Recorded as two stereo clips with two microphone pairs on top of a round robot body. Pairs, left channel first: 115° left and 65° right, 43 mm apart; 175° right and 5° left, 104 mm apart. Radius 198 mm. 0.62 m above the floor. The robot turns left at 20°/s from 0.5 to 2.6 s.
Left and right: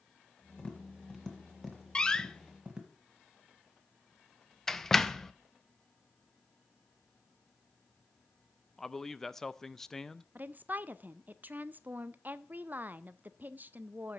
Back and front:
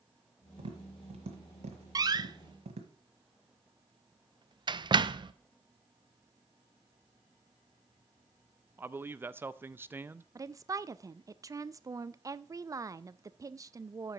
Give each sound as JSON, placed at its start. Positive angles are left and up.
{"t": 0.6, "sound": "tapping", "azimuth_deg": 45, "distance_m": 1.3}
{"t": 1.9, "sound": "a door slam", "azimuth_deg": 55, "distance_m": 0.7}
{"t": 8.8, "sound": "a man speaking", "azimuth_deg": 60, "distance_m": 0.6}
{"t": 10.3, "sound": "a woman speaking", "azimuth_deg": -35, "distance_m": 0.6}